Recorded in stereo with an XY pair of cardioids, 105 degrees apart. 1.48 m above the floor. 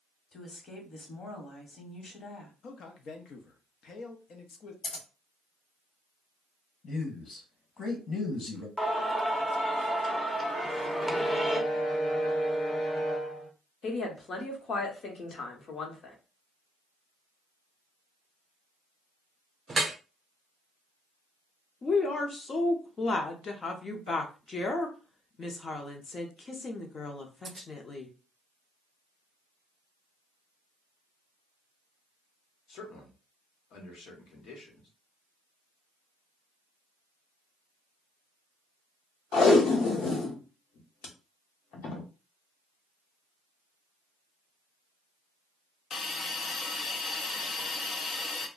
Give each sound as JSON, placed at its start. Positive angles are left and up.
{"t": 0.3, "sound": "a woman speaking", "azimuth_deg": 40, "distance_m": 1.2}
{"t": 2.6, "sound": "a man speaking", "azimuth_deg": 60, "distance_m": 0.7}
{"t": 4.8, "sound": "scissors", "azimuth_deg": 55, "distance_m": 1.3}
{"t": 6.8, "sound": "a man speaking", "azimuth_deg": 45, "distance_m": 1.4}
{"t": 8.8, "sound": "singing", "azimuth_deg": 5, "distance_m": 0.7}
{"t": 10.6, "sound": "a violin", "azimuth_deg": 50, "distance_m": 1.3}
{"t": 13.8, "sound": "a woman speaking", "azimuth_deg": 55, "distance_m": 1.0}
{"t": 19.7, "sound": "dripping", "azimuth_deg": -30, "distance_m": 0.8}
{"t": 21.8, "sound": "a woman speaking", "azimuth_deg": 40, "distance_m": 0.8}
{"t": 27.4, "sound": "scissors", "azimuth_deg": -45, "distance_m": 0.6}
{"t": 32.7, "sound": "a man speaking", "azimuth_deg": 70, "distance_m": 1.1}
{"t": 39.3, "sound": "tape being pulled", "azimuth_deg": 60, "distance_m": 1.1}
{"t": 45.9, "sound": "a hiss", "azimuth_deg": 50, "distance_m": 0.6}